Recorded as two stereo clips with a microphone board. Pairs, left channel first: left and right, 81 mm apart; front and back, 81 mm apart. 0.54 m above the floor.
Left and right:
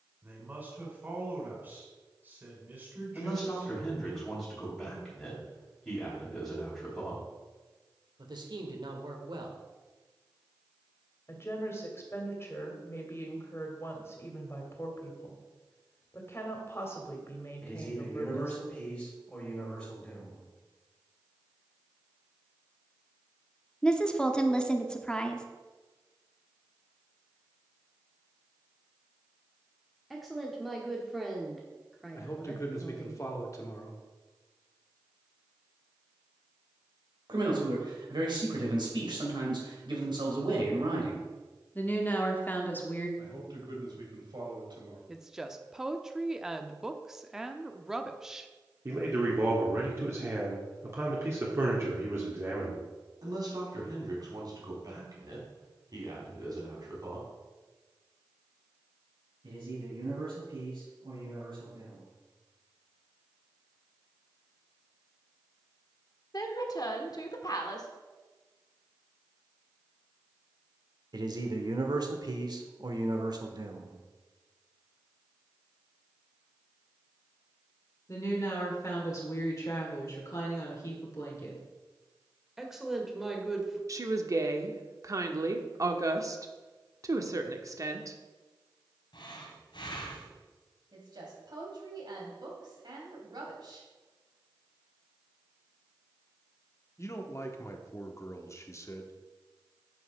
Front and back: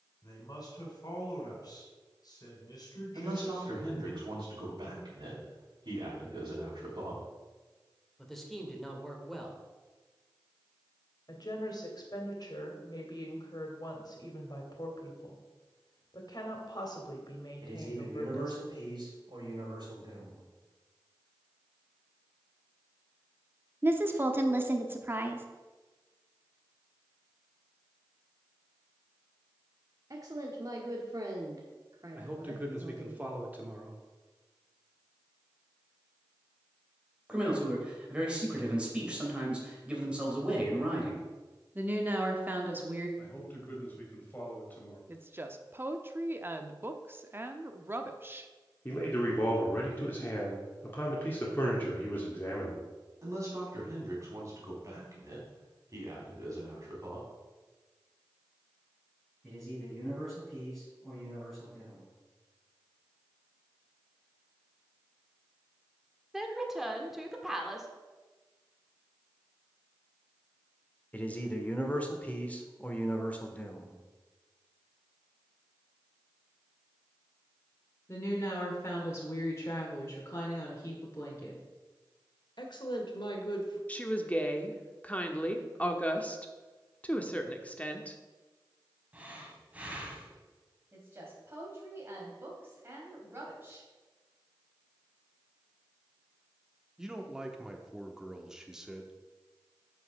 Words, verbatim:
"They must have followed us," said Mister "Unless Doctor Jago. Hendrix wants to go back, Ned," he added as an afterthought. But the scheme did not work well. A generous expenditure may be incurred once even by poor people, but cannot possibly be maintained over. It is either universal peace or universal doom. Missus Fulton listened in surprise. "Excellent, my good friend," cried I hope to goodness we can follow it tomorrow. Criminals who are very secretive in speech sometimes give themselves away in writing. The noon hour found us weird. I hope to goodness we can follow it tomorrow. It's just poetry and books and rubbish. He laid the revolver ready to his hand upon the piece of furniture he was examining. Unless Doctor Hendrix wants to go back, Ned, he added as an afterthought. It is either universal peace or universal doom. Then return to the palace. It is either universal peace or universal doom. The noon hour found us weary travelers reclining on a heap of blankets. Excellent, my good friend. She was gay, kindly, august, to a certain extent. It's just poetry and books and rubbish. You don't like my poor girls, she said.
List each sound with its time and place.
0.2 s a man speaking: 25° right, 2.5 m
3.1 s a man speaking: 170° left, 3 m
8.2 s a man speaking: 85° right, 1.7 m
11.3 s a woman speaking: 35° left, 2.0 m
17.6 s a man speaking: 165° left, 3 m
23.8 s a woman speaking: 155° left, 0.8 m
30.1 s a woman speaking: straight behind, 1.0 m
32.1 s a man speaking: 120° left, 1.2 m
37.3 s a man speaking: 100° right, 3 m
41.8 s a woman speaking: 135° left, 1.3 m
43.2 s a man speaking: 65° right, 2.5 m
45.1 s a woman speaking: 170° right, 0.6 m
48.9 s a man speaking: 50° right, 1.6 m
53.2 s a man speaking: 130° right, 3.5 m
59.4 s a man speaking: 85° right, 4.5 m
66.3 s a woman speaking: 95° left, 1.3 m
71.1 s a man speaking: 70° right, 1.2 m
78.1 s a woman speaking: 55° left, 1.4 m
82.6 s a woman speaking: 5° right, 1.6 m
83.9 s a woman speaking: 65° right, 0.9 m
89.1 s breathing: 110° left, 1.4 m
90.9 s a woman speaking: 115° right, 2.5 m
97.0 s a man speaking: 100° left, 1.0 m